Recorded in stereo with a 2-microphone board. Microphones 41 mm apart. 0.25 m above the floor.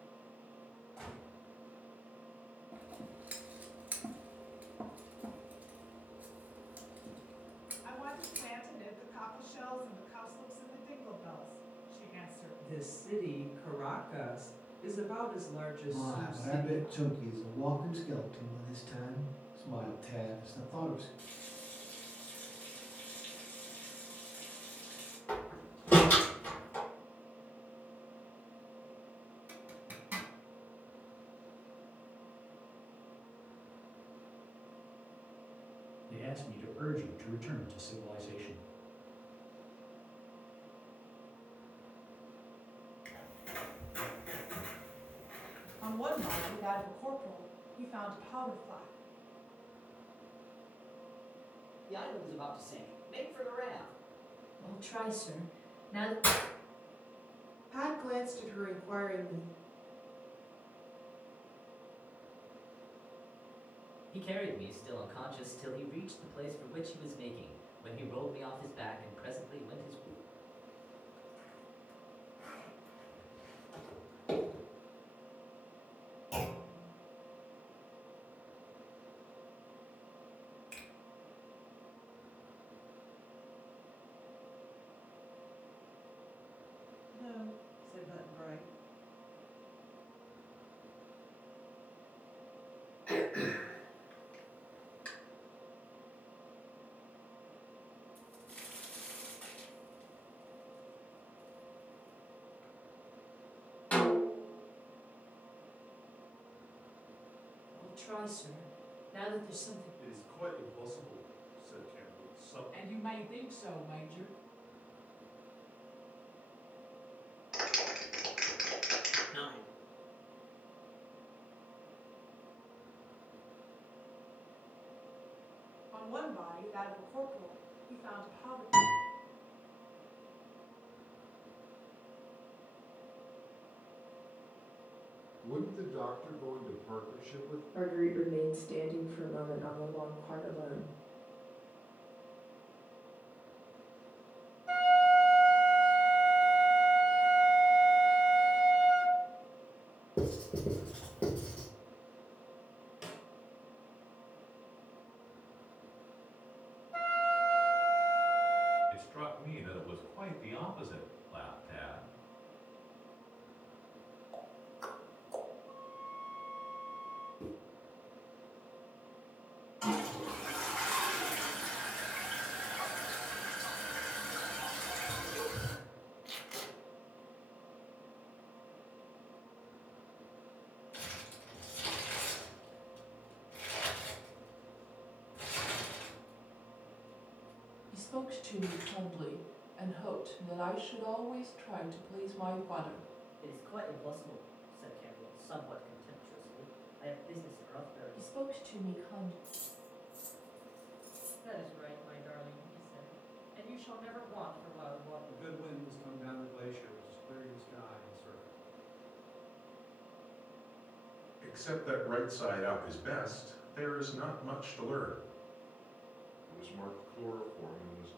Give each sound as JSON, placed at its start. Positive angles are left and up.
{"t": 1.0, "sound": "a gunshot", "side_deg": 20, "distance_m": 1.0}
{"t": 2.7, "sound": "scissors", "side_deg": -45, "distance_m": 0.6}
{"t": 7.8, "sound": "a woman speaking", "side_deg": 40, "distance_m": 1.7}
{"t": 12.6, "sound": "a woman speaking", "side_deg": -15, "distance_m": 1.0}
{"t": 15.9, "sound": "a man speaking", "side_deg": 35, "distance_m": 1.1}
{"t": 21.2, "sound": "a running tap", "side_deg": 45, "distance_m": 1.7}
{"t": 25.3, "sound": "a door slam", "side_deg": 55, "distance_m": 1.5}
{"t": 29.5, "sound": "a zipper", "side_deg": -60, "distance_m": 0.6}
{"t": 36.1, "sound": "a man speaking", "side_deg": 0, "distance_m": 1.0}
{"t": 43.0, "sound": "a squeak", "side_deg": 35, "distance_m": 0.8}
{"t": 45.8, "sound": "a woman speaking", "side_deg": -20, "distance_m": 1.1}
{"t": 51.9, "sound": "a man speaking", "side_deg": -15, "distance_m": 1.5}
{"t": 54.6, "sound": "a woman speaking", "side_deg": 30, "distance_m": 1.3}
{"t": 56.2, "sound": "breaking glass", "side_deg": 50, "distance_m": 0.9}
{"t": 57.7, "sound": "a woman speaking", "side_deg": -10, "distance_m": 1.1}
{"t": 64.1, "sound": "a man speaking", "side_deg": 45, "distance_m": 1.8}
{"t": 70.1, "sound": "a zipper", "side_deg": 20, "distance_m": 1.1}
{"t": 76.3, "sound": "a clunk", "side_deg": 5, "distance_m": 0.9}
{"t": 80.7, "sound": "a finger snap", "side_deg": 20, "distance_m": 0.8}
{"t": 87.1, "sound": "a woman speaking", "side_deg": 5, "distance_m": 0.9}
{"t": 93.1, "sound": "throat clearing", "side_deg": 40, "distance_m": 1.2}
{"t": 98.2, "sound": "a crack", "side_deg": 40, "distance_m": 1.4}
{"t": 103.9, "sound": "a snare drum", "side_deg": 40, "distance_m": 1.0}
{"t": 107.7, "sound": "a woman speaking", "side_deg": 15, "distance_m": 1.1}
{"t": 110.0, "sound": "a man speaking", "side_deg": 10, "distance_m": 1.3}
{"t": 112.7, "sound": "a woman speaking", "side_deg": 40, "distance_m": 1.6}
{"t": 117.5, "sound": "a clap", "side_deg": -10, "distance_m": 1.2}
{"t": 119.3, "sound": "a man speaking", "side_deg": 45, "distance_m": 1.8}
{"t": 125.9, "sound": "a woman speaking", "side_deg": 10, "distance_m": 1.0}
{"t": 128.7, "sound": "a guitar", "side_deg": 15, "distance_m": 1.2}
{"t": 135.4, "sound": "a man speaking", "side_deg": -25, "distance_m": 1.4}
{"t": 137.7, "sound": "a woman speaking", "side_deg": 35, "distance_m": 1.8}
{"t": 144.7, "sound": "a flute", "side_deg": -25, "distance_m": 1.4}
{"t": 150.2, "sound": "writing", "side_deg": 40, "distance_m": 0.9}
{"t": 153.0, "sound": "a snare drum", "side_deg": -10, "distance_m": 0.8}
{"t": 156.9, "sound": "a flute", "side_deg": 30, "distance_m": 0.5}
{"t": 158.9, "sound": "a man speaking", "side_deg": 35, "distance_m": 2.0}
{"t": 164.3, "sound": "ticking", "side_deg": 5, "distance_m": 0.5}
{"t": 165.7, "sound": "a flute", "side_deg": 5, "distance_m": 1.4}
{"t": 167.4, "sound": "a zipper", "side_deg": 35, "distance_m": 1.0}
{"t": 169.8, "sound": "a toilet flushing", "side_deg": 20, "distance_m": 1.7}
{"t": 176.2, "sound": "tape being pulled", "side_deg": 0, "distance_m": 0.6}
{"t": 180.9, "sound": "crumpling", "side_deg": 60, "distance_m": 1.6}
{"t": 187.9, "sound": "a woman speaking", "side_deg": 15, "distance_m": 1.1}
{"t": 193.4, "sound": "a man speaking", "side_deg": 35, "distance_m": 1.7}
{"t": 198.1, "sound": "a woman speaking", "side_deg": 45, "distance_m": 1.9}
{"t": 199.4, "sound": "keys jangling", "side_deg": 45, "distance_m": 1.3}
{"t": 201.4, "sound": "a woman speaking", "side_deg": -10, "distance_m": 1.1}
{"t": 205.3, "sound": "a man speaking", "side_deg": 30, "distance_m": 1.0}
{"t": 211.4, "sound": "a man speaking", "side_deg": 20, "distance_m": 1.1}
{"t": 216.5, "sound": "a man speaking", "side_deg": 45, "distance_m": 1.6}